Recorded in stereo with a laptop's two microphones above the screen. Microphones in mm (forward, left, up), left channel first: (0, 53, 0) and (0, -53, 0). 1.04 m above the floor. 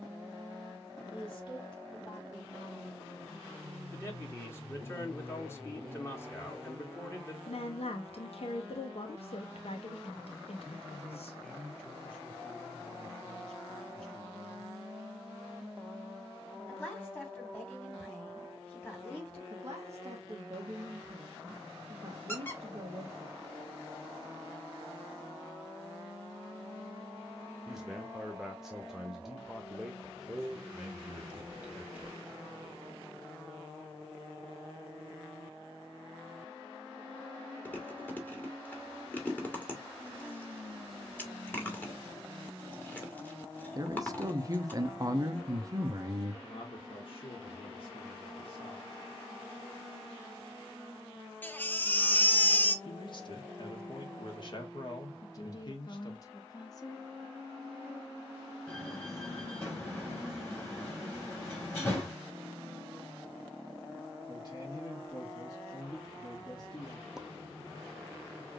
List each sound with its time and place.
1.1 s a woman speaking: 50° left (ahead or behind), 2.5 m; by 3.0 s 40° left (ahead or behind), 4 m
3.9 s a man speaking: 25° left (ahead or behind), 2 m
7.5 s a woman speaking: 65° left (ahead or behind), 0.8 m
10.6 s a man speaking: 10° left (ahead or behind), 2.5 m
16.7 s a woman speaking: 15° left (ahead or behind), 3 m
19.5 s a woman speaking: 35° right (ahead or behind), 1.0 m
22.3 s a squeak: 20° left (ahead or behind), 1.6 m
27.7 s a man speaking: 5° right (ahead or behind), 1.1 m
30.7 s a man speaking: 10° right (ahead or behind), 1.5 m
37.6 s chewing: 15° left (ahead or behind), 1.9 m
43.8 s a man speaking: 35° right (ahead or behind), 0.8 m
46.4 s a man speaking: 55° left (ahead or behind), 1.4 m
51.4 s a baby crying: 15° left (ahead or behind), 0.5 m
52.9 s a man speaking: 45° left (ahead or behind), 1.6 m
55.2 s a woman speaking: 35° left (ahead or behind), 1.7 m
58.7 s a door slam: 20° left (ahead or behind), 3.5 m
64.3 s a man speaking: 40° left (ahead or behind), 1.7 m
67.2 s a pop: 5° right (ahead or behind), 0.7 m